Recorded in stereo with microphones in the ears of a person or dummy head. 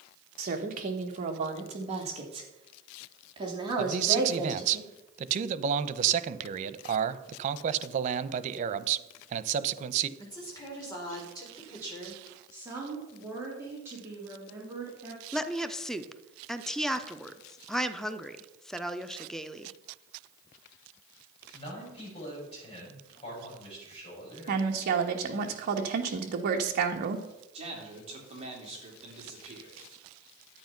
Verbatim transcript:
Servant came in for a bonnet and baskets. Cousin Alice of these six events, the two that belong to the second period are the conquest of the land by the Arabs and its subsequent siege. Princess Parizade took the picture. Some worthy to be remembered. Every- Let me have soup and tea afterwards. I am hungry, said Alyosha gaily. Nine people out of ten are on Mister Schuyler. And Mosyalovich at once called attention to the word scoundrel. Janitor took the manuscript and disappeared.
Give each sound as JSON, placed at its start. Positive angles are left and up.
{"t": 0.4, "sound": "a woman speaking", "side_deg": -45, "distance_m": 1.6}
{"t": 3.8, "sound": "a man speaking", "side_deg": -40, "distance_m": 0.8}
{"t": 10.2, "sound": "a woman speaking", "side_deg": 20, "distance_m": 4.5}
{"t": 12.5, "sound": "a woman speaking", "side_deg": -15, "distance_m": 3.0}
{"t": 15.3, "sound": "a woman speaking", "side_deg": 5, "distance_m": 0.7}
{"t": 21.5, "sound": "a man speaking", "side_deg": 30, "distance_m": 7.5}
{"t": 24.5, "sound": "a woman speaking", "side_deg": -50, "distance_m": 1.4}
{"t": 27.5, "sound": "a man speaking", "side_deg": -30, "distance_m": 3.5}